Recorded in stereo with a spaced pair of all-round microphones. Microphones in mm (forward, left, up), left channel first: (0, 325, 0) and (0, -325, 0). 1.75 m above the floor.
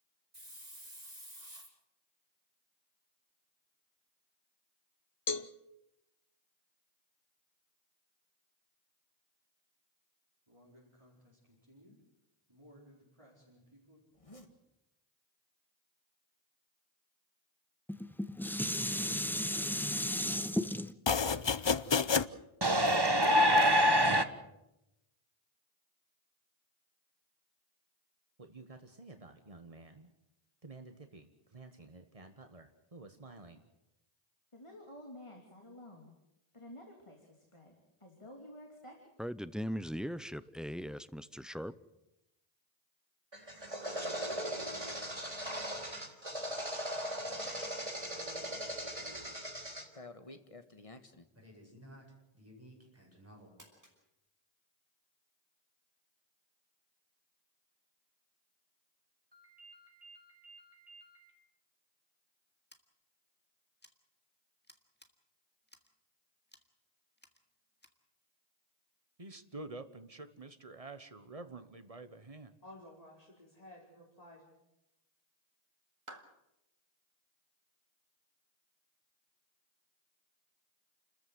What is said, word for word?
longer the contest continued, the more did the press and the people "What you got to say about it, young man?" demanded Dippy, glancing at Dad Butler, who was smiling. The little old man sat alone, but another place was spread, as though he were expecting... Tried to damage the airship, eh? Asked Mister Sharp. About a week after the accident. But it is not the unique and novel. He stood up and shook Mister Asher reverently by the hand. Enjolras shook his head and replied,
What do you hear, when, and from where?
0.3 s a hiss: 85° right, 5 m
5.3 s a cowbell: 40° left (ahead or behind), 0.9 m
10.5 s a man speaking: 50° right (ahead or behind), 5 m
14.1 s a zipper: 55° left (ahead or behind), 2 m
17.9 s dishes clattering: 5° left (ahead or behind), 0.7 m
21.1 s chopping: 45° left (ahead or behind), 0.7 m
22.6 s a shout: 35° right (ahead or behind), 1.5 m
28.4 s a man speaking: 60° right (ahead or behind), 1.4 m
34.5 s a woman speaking: 50° left (ahead or behind), 3.5 m
39.2 s a man speaking: centre (ahead or behind), 0.5 m
43.3 s a drill: 55° right (ahead or behind), 3.5 m
50.0 s a man speaking: 60° left (ahead or behind), 1.8 m
51.4 s a man speaking: 20° right (ahead or behind), 8.5 m
53.6 s crumpling: 25° right (ahead or behind), 6 m
59.3 s a ringtone: 35° right (ahead or behind), 6.5 m
62.7 s scissors: 15° left (ahead or behind), 1.8 m
69.2 s a man speaking: 60° right (ahead or behind), 1.5 m
72.6 s a woman speaking: 75° left (ahead or behind), 4.5 m
76.1 s a clap: 50° right (ahead or behind), 2 m